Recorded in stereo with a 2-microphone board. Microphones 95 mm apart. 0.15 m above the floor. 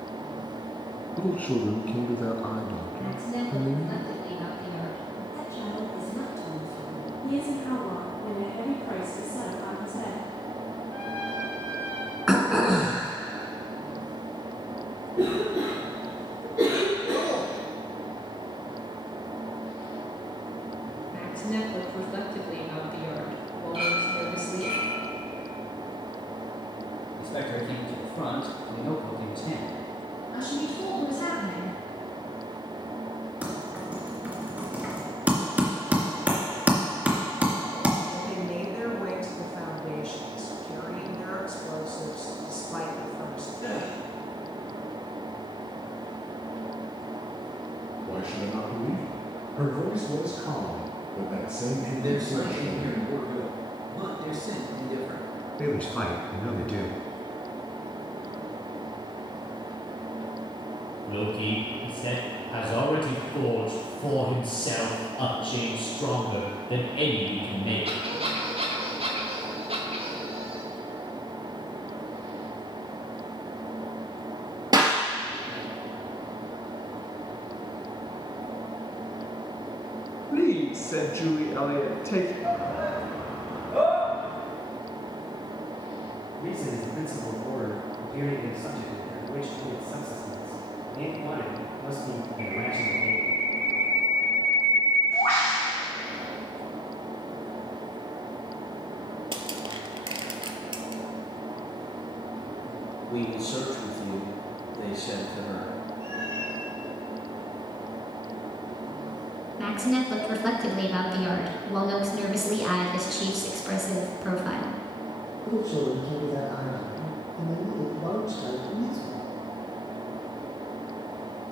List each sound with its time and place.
1.2 s a man speaking: 15° left (ahead or behind), 1.2 m
3.0 s a woman speaking: 55° left (ahead or behind), 3 m
5.3 s a woman speaking: 30° left (ahead or behind), 1.4 m
7.2 s a woman speaking: 60° left (ahead or behind), 3 m
10.9 s a trumpet: 15° left (ahead or behind), 3 m
12.3 s throat clearing: 5° right (ahead or behind), 2 m
15.1 s a cough: 30° right (ahead or behind), 4 m
17.0 s a man speaking: 45° left (ahead or behind), 2.5 m
21.1 s a woman speaking: 15° left (ahead or behind), 3 m
23.7 s a clink: 70° right (ahead or behind), 4 m
27.2 s a man speaking: 60° left (ahead or behind), 2.5 m
30.3 s a woman speaking: 50° left (ahead or behind), 2.5 m
33.4 s typing on a keyboard: 15° right (ahead or behind), 2 m
38.1 s a woman speaking: 10° left (ahead or behind), 2 m
43.6 s a gasp: 30° left (ahead or behind), 3 m
48.1 s a man speaking: 15° right (ahead or behind), 4.5 m
52.0 s a man speaking: 45° right (ahead or behind), 2 m
55.6 s a man speaking: 15° left (ahead or behind), 1.8 m
61.1 s a man speaking: 60° left (ahead or behind), 3 m
67.8 s a squeak: 90° right, 2 m
74.7 s a clap: 45° right (ahead or behind), 2 m
80.3 s a woman speaking: 30° left (ahead or behind), 1.2 m
82.4 s a shout: 10° right (ahead or behind), 3.5 m
86.4 s a man speaking: 10° left (ahead or behind), 4 m
92.4 s a bird: 85° left, 4.5 m
99.3 s crushing: 60° right (ahead or behind), 0.7 m
103.1 s a man speaking: 40° left (ahead or behind), 2.5 m
106.0 s a cat meowing: 30° right (ahead or behind), 1.7 m
109.6 s a woman speaking: centre (ahead or behind), 1.8 m
115.5 s a man speaking: 35° left (ahead or behind), 4 m